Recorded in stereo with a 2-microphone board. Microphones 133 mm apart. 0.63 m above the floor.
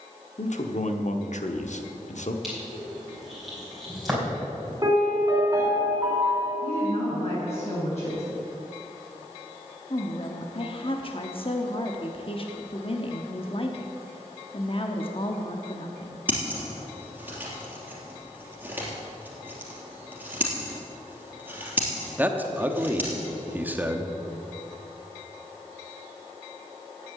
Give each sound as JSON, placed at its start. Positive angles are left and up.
{"t": 0.4, "sound": "a man speaking", "side_deg": 65, "distance_m": 1.1}
{"t": 2.4, "sound": "crushing", "side_deg": 0, "distance_m": 4.5}
{"t": 4.8, "sound": "a piano", "side_deg": -25, "distance_m": 3.5}
{"t": 6.6, "sound": "a woman speaking", "side_deg": 55, "distance_m": 4.0}
{"t": 9.9, "sound": "a woman speaking", "side_deg": 45, "distance_m": 1.0}
{"t": 16.3, "sound": "scissors", "side_deg": -15, "distance_m": 3.0}
{"t": 22.2, "sound": "a man speaking", "side_deg": -15, "distance_m": 1.0}